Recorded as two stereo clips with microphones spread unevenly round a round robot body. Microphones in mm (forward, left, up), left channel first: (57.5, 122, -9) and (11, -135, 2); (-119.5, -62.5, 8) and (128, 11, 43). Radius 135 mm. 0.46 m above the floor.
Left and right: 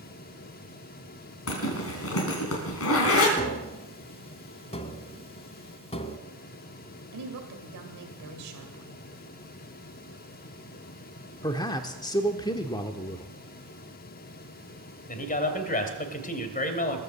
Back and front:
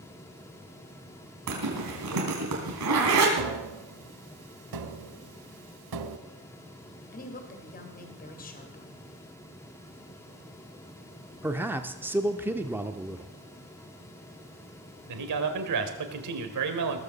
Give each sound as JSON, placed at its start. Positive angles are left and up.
{"t": 1.5, "sound": "a zipper", "azimuth_deg": 45, "distance_m": 3.5}
{"t": 3.4, "sound": "tapping", "azimuth_deg": 10, "distance_m": 1.0}
{"t": 7.1, "sound": "a woman speaking", "azimuth_deg": -115, "distance_m": 2.0}
{"t": 11.4, "sound": "a man speaking", "azimuth_deg": 105, "distance_m": 0.7}
{"t": 15.1, "sound": "a man speaking", "azimuth_deg": 25, "distance_m": 2.0}